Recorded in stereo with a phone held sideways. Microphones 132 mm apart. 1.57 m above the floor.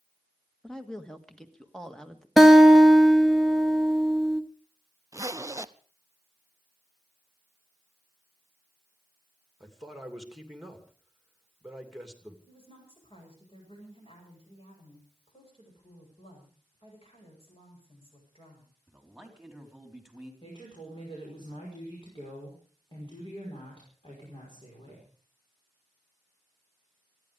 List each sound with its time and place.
0.6 s a woman speaking: 5° left (ahead or behind), 1.7 m
2.4 s a guitar: centre (ahead or behind), 1.0 m
5.1 s a zipper: 25° right (ahead or behind), 0.6 m
9.6 s a man speaking: 5° right (ahead or behind), 3 m
12.5 s a woman speaking: 45° left (ahead or behind), 8.5 m
18.9 s a man speaking: 5° right (ahead or behind), 4 m
20.4 s a woman speaking: 40° left (ahead or behind), 5.5 m